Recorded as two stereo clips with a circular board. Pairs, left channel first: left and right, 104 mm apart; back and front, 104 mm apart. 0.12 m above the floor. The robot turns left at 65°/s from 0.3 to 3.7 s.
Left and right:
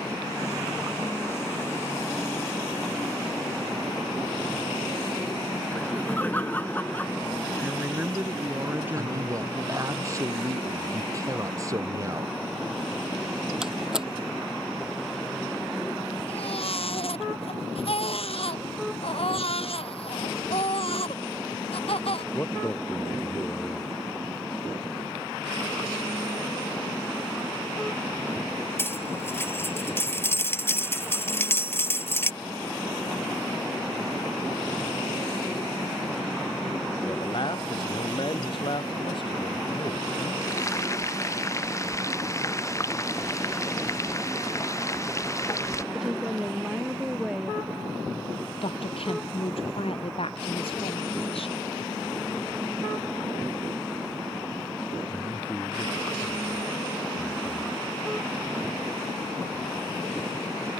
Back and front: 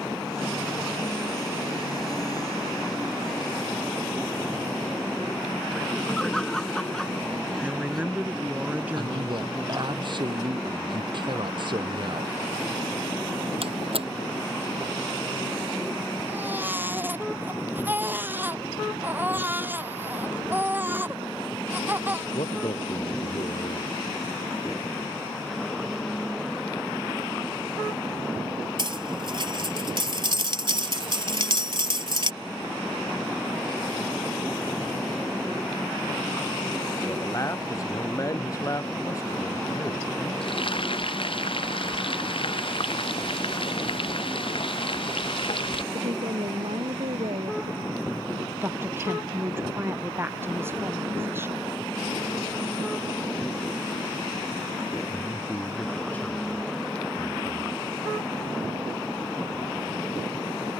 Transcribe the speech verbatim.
And remember that you are a gentleman. And you will absolutely, you cannot sell me out. What book are you doing? So the laugh is the old man just laughing. Must be It is only a mile away. Doctor Kemp moved quietly back to his friend.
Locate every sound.
5.7 s laughter: 105° left
7.6 s a woman speaking: 50° right
9.0 s a man speaking: 35° right
13.6 s a door slam: 5° right
16.3 s a baby crying: 70° left
22.3 s a man speaking: 155° left
28.8 s cutlery clinking: 25° left
37.0 s a man speaking: 125° left
40.4 s frying: 150° left
45.9 s a woman speaking: 5° right
48.6 s a woman speaking: 65° left
55.1 s a man speaking: 135° left